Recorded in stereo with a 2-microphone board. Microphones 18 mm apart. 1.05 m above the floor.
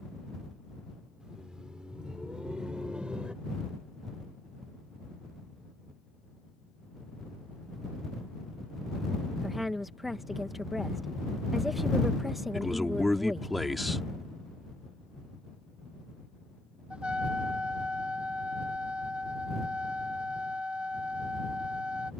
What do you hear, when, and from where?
1.2 s laughter: 45° right (ahead or behind); by 3.3 s 65° right (ahead or behind)
9.4 s a woman speaking: 10° right (ahead or behind)
12.5 s a man speaking: 5° right (ahead or behind)
16.9 s a trumpet: 75° right (ahead or behind)